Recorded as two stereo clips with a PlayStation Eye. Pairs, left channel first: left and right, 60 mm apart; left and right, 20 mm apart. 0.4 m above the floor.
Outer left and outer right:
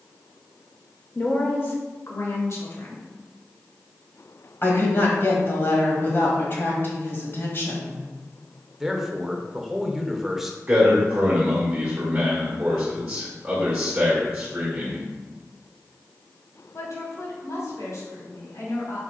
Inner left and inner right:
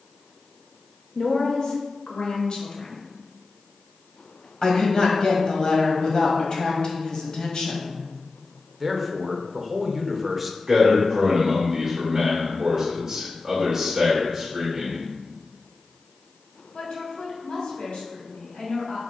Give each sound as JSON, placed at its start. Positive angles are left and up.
{"t": 1.1, "sound": "a woman speaking", "side_deg": 25, "distance_m": 0.8}
{"t": 4.6, "sound": "a woman speaking", "side_deg": 40, "distance_m": 1.8}
{"t": 8.8, "sound": "a man speaking", "side_deg": -5, "distance_m": 0.9}
{"t": 10.7, "sound": "a man speaking", "side_deg": -25, "distance_m": 1.8}
{"t": 16.7, "sound": "a woman speaking", "side_deg": 60, "distance_m": 2.5}